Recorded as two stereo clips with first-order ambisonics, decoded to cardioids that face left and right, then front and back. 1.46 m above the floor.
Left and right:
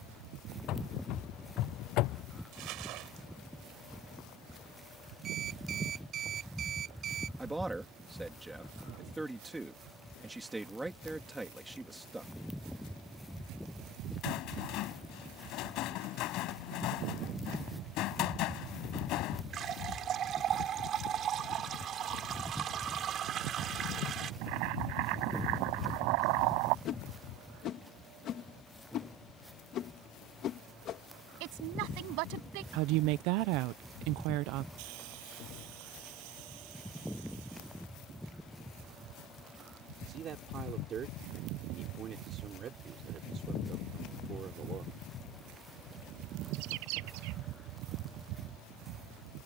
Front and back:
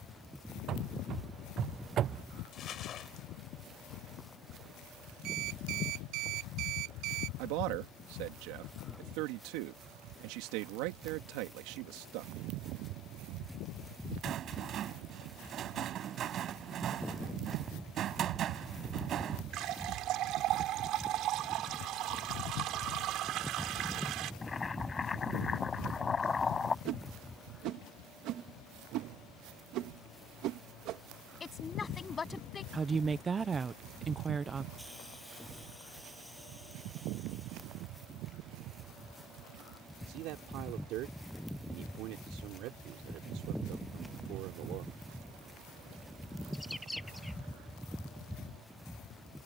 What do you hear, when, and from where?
0.7 s running footsteps: 130° left; by 2.2 s 125° left
2.5 s crumpling: 55° right
5.2 s an alarm clock: 150° right
7.4 s a man speaking: 170° right
14.2 s a rattle: 125° left
19.5 s a running tap: 145° right
24.4 s boiling: 75° right
26.9 s a whoosh: 140° left
31.4 s a woman speaking: 75° right
32.7 s a woman speaking: 110° right
34.8 s a hiss: 90° right
40.1 s a man speaking: 145° right
46.5 s a bird: 90° right